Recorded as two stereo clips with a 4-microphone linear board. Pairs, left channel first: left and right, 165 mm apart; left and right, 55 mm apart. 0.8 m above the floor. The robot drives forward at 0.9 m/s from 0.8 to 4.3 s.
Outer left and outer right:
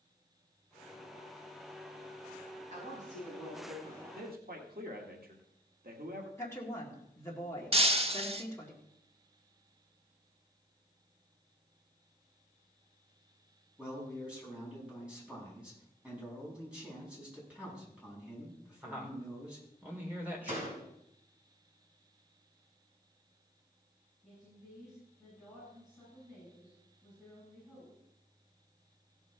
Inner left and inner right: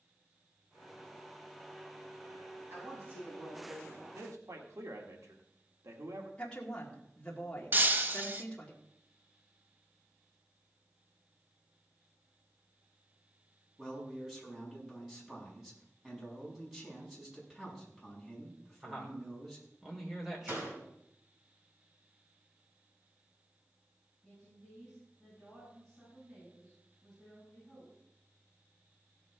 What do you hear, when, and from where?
2.7 s a woman speaking: 45° right (ahead or behind), 6.5 m; by 4.0 s 40° right (ahead or behind), 7 m
4.2 s a man speaking: 70° right (ahead or behind), 1.7 m; by 6.3 s 65° right (ahead or behind), 1.7 m
6.4 s a woman speaking: 15° left (ahead or behind), 2 m
7.7 s breaking glass: 35° right (ahead or behind), 0.8 m
13.8 s a man speaking: 5° right (ahead or behind), 6 m
18.8 s a man speaking: 10° right (ahead or behind), 3.5 m
20.5 s a door slam: 45° right (ahead or behind), 4.5 m
24.2 s a woman speaking: centre (ahead or behind), 7.5 m